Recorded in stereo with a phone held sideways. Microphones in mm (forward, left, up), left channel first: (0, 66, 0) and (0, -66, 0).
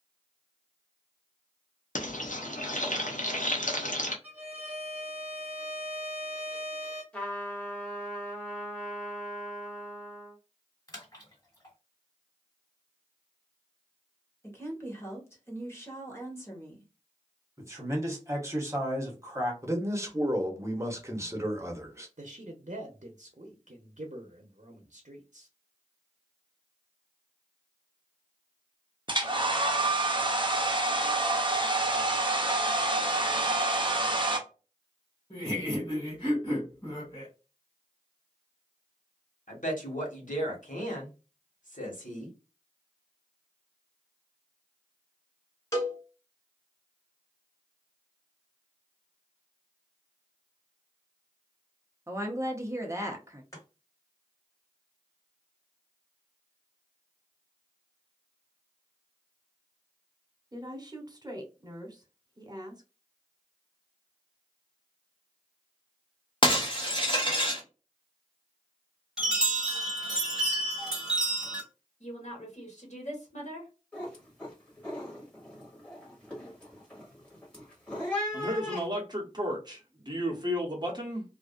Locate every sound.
1.9 s frying: 75° left (ahead or behind), 0.7 m
4.2 s a violin: 15° right (ahead or behind), 1.0 m
7.1 s a trumpet: 10° left (ahead or behind), 0.9 m
10.9 s a splash: 30° left (ahead or behind), 2.0 m
14.4 s a woman speaking: 20° left (ahead or behind), 1.2 m
17.6 s a man speaking: 20° right (ahead or behind), 1.1 m
19.6 s a man speaking: 20° right (ahead or behind), 0.7 m
22.2 s a man speaking: 65° right (ahead or behind), 0.6 m
29.1 s a hair dryer: 40° right (ahead or behind), 0.5 m
35.3 s laughter: 35° left (ahead or behind), 1.7 m
39.5 s a man speaking: 80° left, 1.2 m
45.7 s a cowbell: 25° left (ahead or behind), 1.8 m
52.1 s a woman speaking: 20° right (ahead or behind), 0.7 m
53.5 s chopping: 20° left (ahead or behind), 1.8 m
60.5 s a woman speaking: 30° right (ahead or behind), 0.9 m
66.4 s breaking glass: 40° left (ahead or behind), 1.1 m
69.2 s a chime: 5° right (ahead or behind), 1.6 m
72.0 s a woman speaking: 60° left (ahead or behind), 1.3 m
73.9 s a cat meowing: 10° left (ahead or behind), 1.4 m
78.3 s a man speaking: 35° right (ahead or behind), 0.9 m